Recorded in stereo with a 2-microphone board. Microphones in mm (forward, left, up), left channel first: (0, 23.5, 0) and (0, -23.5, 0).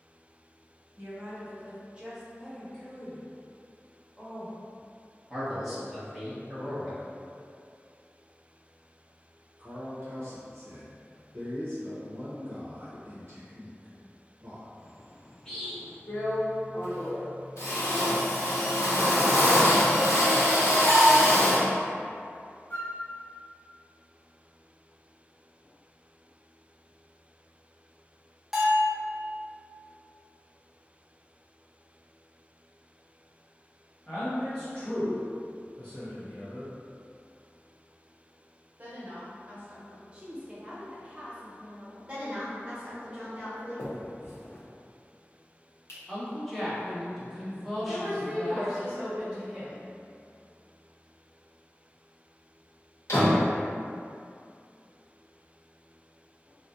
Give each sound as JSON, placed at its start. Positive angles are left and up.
{"t": 1.0, "sound": "a woman speaking", "side_deg": -55, "distance_m": 1.0}
{"t": 2.4, "sound": "a woman speaking", "side_deg": 15, "distance_m": 0.8}
{"t": 5.3, "sound": "a man speaking", "side_deg": 5, "distance_m": 1.0}
{"t": 9.6, "sound": "a man speaking", "side_deg": -55, "distance_m": 0.6}
{"t": 14.8, "sound": "a bird", "side_deg": 15, "distance_m": 0.7}
{"t": 16.1, "sound": "a drill", "side_deg": 65, "distance_m": 0.7}
{"t": 20.9, "sound": "a bell", "side_deg": -5, "distance_m": 0.8}
{"t": 22.7, "sound": "a flute", "side_deg": 45, "distance_m": 1.3}
{"t": 28.5, "sound": "a bell", "side_deg": -10, "distance_m": 0.6}
{"t": 34.1, "sound": "a man speaking", "side_deg": 25, "distance_m": 0.6}
{"t": 38.8, "sound": "a woman speaking", "side_deg": -40, "distance_m": 0.7}
{"t": 40.1, "sound": "a woman speaking", "side_deg": -25, "distance_m": 0.5}
{"t": 42.1, "sound": "a woman speaking", "side_deg": -20, "distance_m": 0.8}
{"t": 43.8, "sound": "a finger snap", "side_deg": 60, "distance_m": 0.6}
{"t": 46.1, "sound": "a woman speaking", "side_deg": 0, "distance_m": 0.8}
{"t": 47.9, "sound": "a woman speaking", "side_deg": -15, "distance_m": 1.2}
{"t": 53.1, "sound": "a door slam", "side_deg": 75, "distance_m": 0.9}